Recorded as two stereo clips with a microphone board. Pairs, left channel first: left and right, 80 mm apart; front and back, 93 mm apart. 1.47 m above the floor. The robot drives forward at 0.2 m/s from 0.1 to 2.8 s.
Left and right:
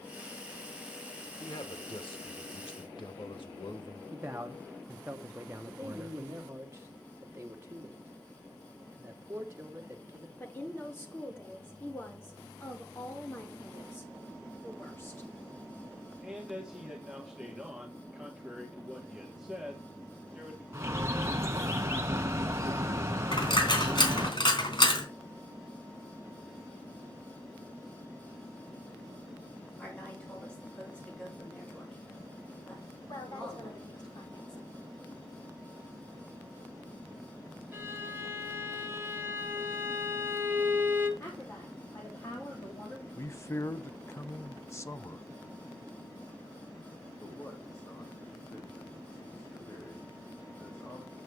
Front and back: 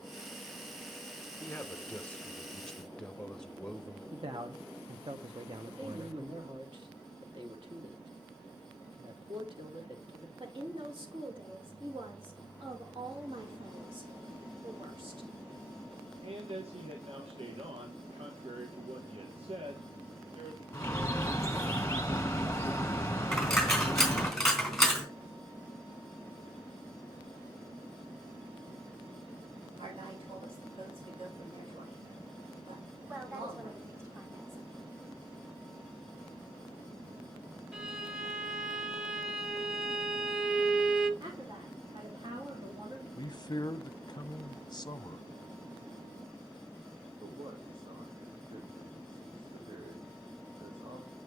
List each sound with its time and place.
1.4 s a man speaking: 70° left, 1.0 m; by 4.0 s 85° left, 1.0 m
4.1 s a man speaking: 155° right, 0.8 m
5.7 s a man speaking: 150° right, 1.5 m
10.4 s a woman speaking: 150° left, 2.5 m
16.2 s a man speaking: 170° right, 1.4 m
20.7 s a bird: 50° right, 1.0 m
23.3 s a dropped coin: 90° left, 3.5 m
29.8 s a woman speaking: 165° left, 5.5 m
33.1 s a woman speaking: 120° left, 4 m
37.7 s a violin: 105° right, 1.4 m
41.2 s a woman speaking: 145° left, 2.5 m
43.2 s a man speaking: 40° left, 0.6 m
47.2 s a man speaking: 150° left, 1.6 m